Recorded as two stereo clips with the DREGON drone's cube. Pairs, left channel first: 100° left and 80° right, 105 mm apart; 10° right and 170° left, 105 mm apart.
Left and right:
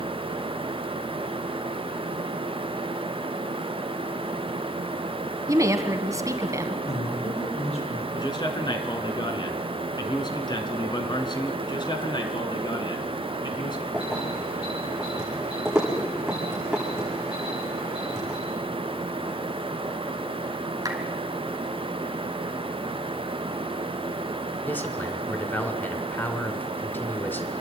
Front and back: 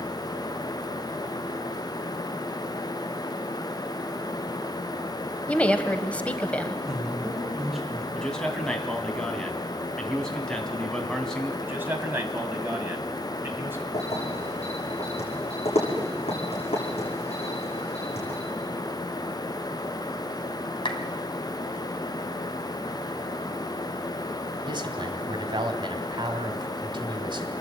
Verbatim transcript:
You may have heard me speak of him. Just after nightfall, they got in, and he was content to leave unharnessing. Just after nightfall, they got in, and he was. Discipline or development of power of continuous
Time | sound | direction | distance
5.5 | a woman speaking | 80° right | 1.4 m
6.8 | a woman speaking | 80° left | 6 m
8.2 | a man speaking | 70° left | 2 m
11.6 | a man speaking | 110° left | 2 m
13.9 | keys jangling | 5° left | 9 m
20.9 | a clap | 35° right | 2 m
24.7 | a man speaking | 165° left | 2 m